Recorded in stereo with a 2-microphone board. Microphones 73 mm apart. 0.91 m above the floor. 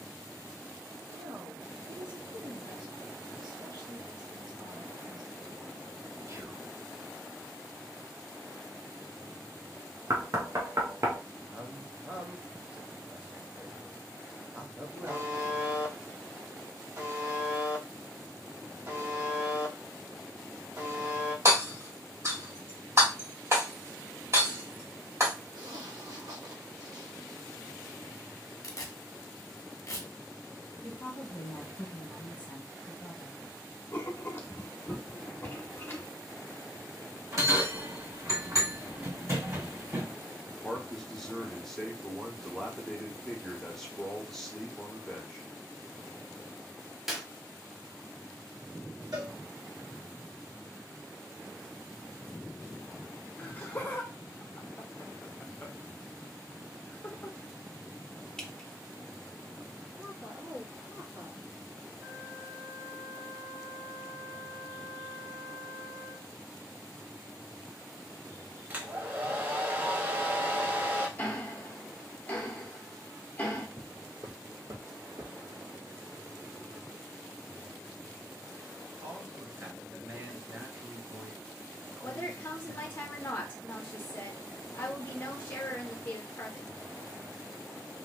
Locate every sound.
1.1 s a woman speaking: 60° right (ahead or behind), 1.2 m
6.3 s whispering: 40° right (ahead or behind), 0.6 m
10.1 s knocking: 40° right (ahead or behind), 0.7 m
11.5 s a man speaking: 20° right (ahead or behind), 1.0 m
15.1 s a buzzer: 35° right (ahead or behind), 1.0 m
21.4 s hammering: 35° right (ahead or behind), 1.7 m
25.5 s a zipper: 60° right (ahead or behind), 1.2 m
28.6 s tearing paper: 45° left (ahead or behind), 0.8 m
30.8 s a woman speaking: 20° left (ahead or behind), 1.3 m
33.9 s writing: 30° left (ahead or behind), 0.8 m
37.3 s a bell: 45° right (ahead or behind), 2.0 m
40.4 s a man speaking: 5° left (ahead or behind), 1.3 m
47.1 s a clap: 5° right (ahead or behind), 1.0 m
49.1 s a cowbell: 55° right (ahead or behind), 1.2 m
53.4 s laughter: 25° left (ahead or behind), 0.7 m
58.4 s dripping: 5° left (ahead or behind), 0.6 m
60.0 s a woman speaking: 35° right (ahead or behind), 1.5 m
62.0 s a flute: 45° right (ahead or behind), 1.9 m
68.7 s a hair dryer: 25° right (ahead or behind), 0.8 m
71.2 s ticking: 25° left (ahead or behind), 0.7 m
73.8 s footsteps: 45° right (ahead or behind), 1.7 m; by 75.3 s 50° right (ahead or behind), 1.4 m
79.0 s a man speaking: 25° right (ahead or behind), 1.0 m
82.0 s a woman speaking: 25° left (ahead or behind), 0.8 m